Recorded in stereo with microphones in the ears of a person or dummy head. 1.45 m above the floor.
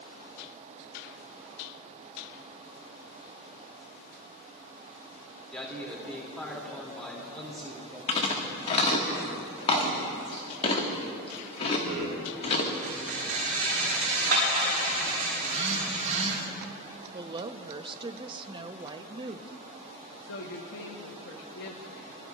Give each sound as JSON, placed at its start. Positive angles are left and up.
{"t": 5.5, "sound": "a man speaking", "side_deg": 5, "distance_m": 2.5}
{"t": 8.1, "sound": "chewing", "side_deg": 30, "distance_m": 1.6}
{"t": 11.8, "sound": "a rattle", "side_deg": -50, "distance_m": 7.0}
{"t": 15.3, "sound": "a phone buzzing", "side_deg": -35, "distance_m": 1.8}
{"t": 17.1, "sound": "a woman speaking", "side_deg": -25, "distance_m": 0.7}
{"t": 20.2, "sound": "a woman speaking", "side_deg": 60, "distance_m": 1.2}